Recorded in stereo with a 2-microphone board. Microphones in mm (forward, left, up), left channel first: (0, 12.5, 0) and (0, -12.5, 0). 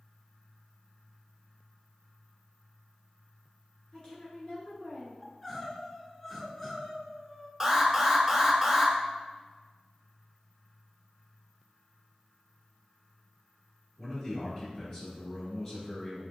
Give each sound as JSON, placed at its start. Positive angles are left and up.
{"t": 3.9, "sound": "a woman speaking", "side_deg": 35, "distance_m": 1.4}
{"t": 5.2, "sound": "crying", "side_deg": 10, "distance_m": 0.8}
{"t": 7.6, "sound": "an alarm", "side_deg": -5, "distance_m": 1.1}
{"t": 14.0, "sound": "a man speaking", "side_deg": 30, "distance_m": 1.9}